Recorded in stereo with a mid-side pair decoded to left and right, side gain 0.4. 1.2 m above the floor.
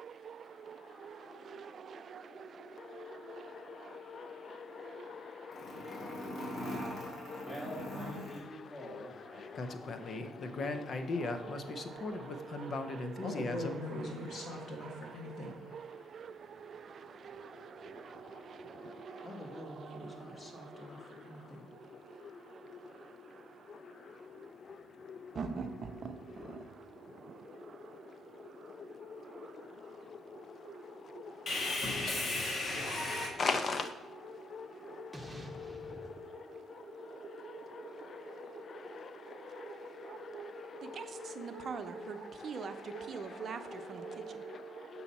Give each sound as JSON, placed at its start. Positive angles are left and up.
{"t": 5.5, "sound": "a zipper", "azimuth_deg": 65, "distance_m": 2.5}
{"t": 7.4, "sound": "a man speaking", "azimuth_deg": 35, "distance_m": 2.5}
{"t": 9.6, "sound": "a man speaking", "azimuth_deg": 55, "distance_m": 0.8}
{"t": 13.2, "sound": "a woman speaking", "azimuth_deg": 70, "distance_m": 1.5}
{"t": 19.2, "sound": "a woman speaking", "azimuth_deg": 40, "distance_m": 1.7}
{"t": 25.4, "sound": "laughter", "azimuth_deg": -45, "distance_m": 0.7}
{"t": 31.5, "sound": "sawing", "azimuth_deg": 60, "distance_m": 1.5}
{"t": 33.4, "sound": "crushing", "azimuth_deg": 45, "distance_m": 0.6}
{"t": 35.1, "sound": "an explosion", "azimuth_deg": -10, "distance_m": 1.0}
{"t": 40.8, "sound": "a woman speaking", "azimuth_deg": -50, "distance_m": 0.7}